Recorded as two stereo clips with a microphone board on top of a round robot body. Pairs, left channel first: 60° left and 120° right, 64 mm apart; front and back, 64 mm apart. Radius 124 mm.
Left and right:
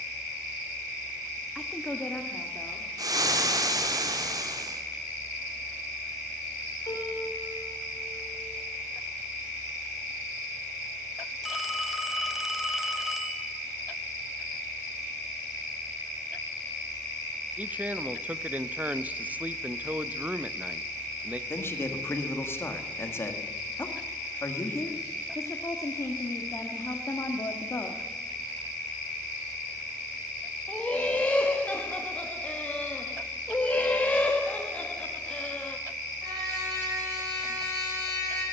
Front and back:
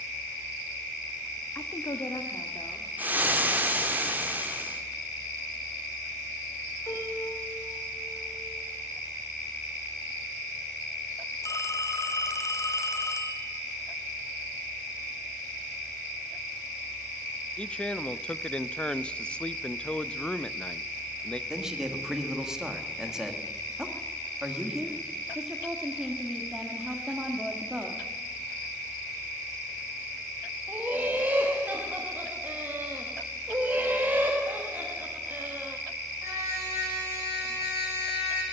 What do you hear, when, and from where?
1.6 s a woman speaking: 35° right, 0.7 m; by 2.9 s straight ahead, 2 m
3.0 s frying: 120° right, 2.0 m
6.9 s a piano: 50° left, 3 m
11.4 s a phone ringing: 35° right, 1.3 m
17.6 s a man speaking: 70° right, 0.6 m
21.5 s a man speaking: 100° left, 1.8 m
25.4 s a woman speaking: 100° left, 1.3 m
30.7 s laughter: 125° left, 1.4 m
36.2 s a trumpet: 135° right, 8 m